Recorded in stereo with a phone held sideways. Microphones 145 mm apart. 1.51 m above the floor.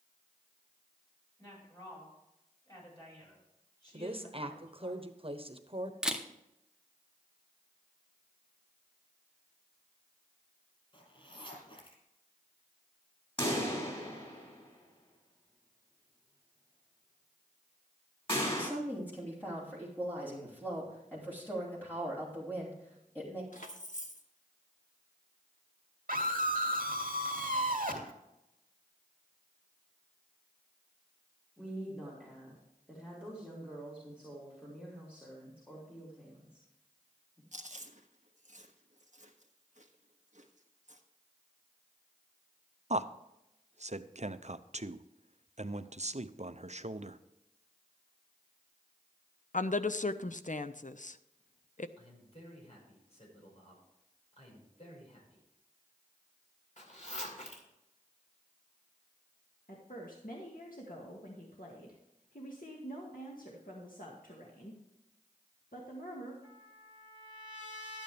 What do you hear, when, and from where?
1.4 s a woman speaking: 30° left (ahead or behind), 6.5 m
3.9 s a woman speaking: 40° right (ahead or behind), 1.0 m
6.0 s a camera shutter: 5° right (ahead or behind), 1.0 m
10.9 s a zipper: 35° left (ahead or behind), 5 m
13.4 s a pop: 35° left (ahead or behind), 3 m
18.5 s a woman speaking: 15° left (ahead or behind), 3 m
23.5 s keys jangling: 60° left (ahead or behind), 1.3 m
26.1 s a scream: 75° right (ahead or behind), 2 m
31.6 s a woman speaking: 10° left (ahead or behind), 3.5 m
37.5 s chewing: 55° right (ahead or behind), 1.2 m
42.9 s a man speaking: 50° right (ahead or behind), 0.6 m
49.5 s a woman speaking: 60° left (ahead or behind), 0.5 m
52.0 s a man speaking: 50° left (ahead or behind), 5.5 m
56.8 s a zipper: 55° left (ahead or behind), 2.5 m
59.7 s a woman speaking: 75° left (ahead or behind), 1.9 m
66.4 s a trumpet: 35° right (ahead or behind), 2 m